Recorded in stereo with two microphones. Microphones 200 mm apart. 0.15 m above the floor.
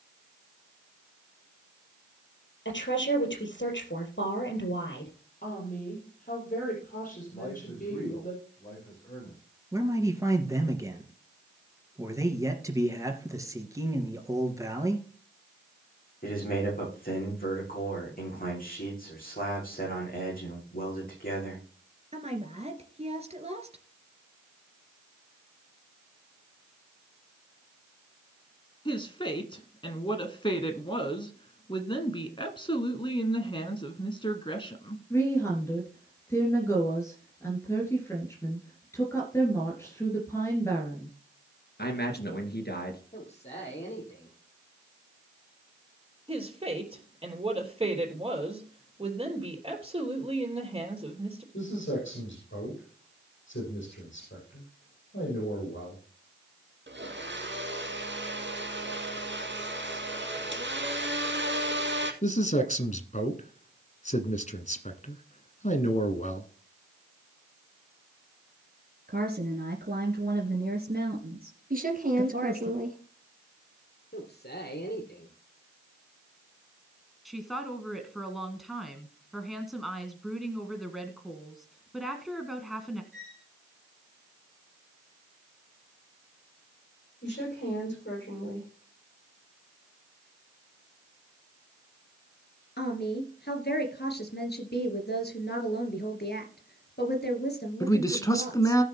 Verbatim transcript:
A treasure which we search for far and wide. Where might he find them again? Were they yet to be had for the seeking in the old valley? Am I mad? He asked at last. His fate, and what a fate it was, would then be absolutely in the hands of Mister Gresham. Three hundred Thirnagoas and thirty Frenchmen took up their march through the Pine Barren. I imagine that when he died, Don't say anything. His fate, and what a fate it was, would then be absolutely in the hands of Mister "This is Exum's boat," said Mister Inspector. "I know her well." "This is Exum's boat," said Mister Inspector. "I know her well." Carson and I climbed one of the nearest mountains. We shook hands grudgingly. Don't say anything. She thought over it for a long time, her handsome eyes brooding over the red coals, but after about half an hour... We shook hands grudgingly. Ah me, how very cautious men should be with those who not alone behold the act, but with their wisdom... But we distrust the man?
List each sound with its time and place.
2.6 s a woman speaking: 70° left (ahead or behind), 3.5 m
5.4 s a woman speaking: 45° left (ahead or behind), 5 m
7.3 s a man speaking: 35° left (ahead or behind), 6.5 m
9.7 s a man speaking: 15° right (ahead or behind), 2.5 m
16.2 s a man speaking: 45° left (ahead or behind), 7.5 m
22.1 s a woman speaking: 30° right (ahead or behind), 2.5 m
28.9 s a woman speaking: 25° left (ahead or behind), 1.3 m
35.1 s a woman speaking: 15° left (ahead or behind), 2.5 m
41.8 s a man speaking: 55° left (ahead or behind), 2.5 m
43.1 s a man speaking: 35° left (ahead or behind), 6 m
46.3 s a woman speaking: 25° right (ahead or behind), 3.5 m
51.5 s a man speaking: 70° left (ahead or behind), 5.5 m
56.9 s a blender: 65° right (ahead or behind), 3 m
62.2 s a man speaking: 40° left (ahead or behind), 1.3 m
69.1 s a woman speaking: 50° right (ahead or behind), 2.5 m
71.7 s a woman speaking: 45° right (ahead or behind), 3 m
74.1 s a man speaking: 60° left (ahead or behind), 2.5 m
77.2 s a woman speaking: centre (ahead or behind), 1.6 m
83.1 s a violin: 65° left (ahead or behind), 4.5 m
87.2 s a woman speaking: 60° left (ahead or behind), 8.5 m
92.8 s a woman speaking: 55° left (ahead or behind), 2.5 m
97.8 s a man speaking: 15° left (ahead or behind), 1.3 m